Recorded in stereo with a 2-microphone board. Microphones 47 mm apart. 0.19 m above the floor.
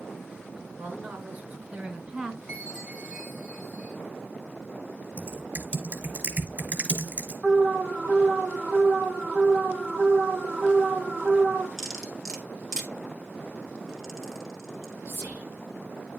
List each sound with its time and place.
0.8 s a man speaking: 45° right (ahead or behind), 2 m; by 2.4 s 15° right (ahead or behind), 1.9 m
2.5 s a chime: 30° right (ahead or behind), 3.5 m
5.2 s typing on a keyboard: 35° right (ahead or behind), 2 m
7.4 s an alarm: 30° right (ahead or behind), 1.7 m
11.8 s cutlery clinking: 10° left (ahead or behind), 2 m
15.1 s whispering: 45° right (ahead or behind), 5.5 m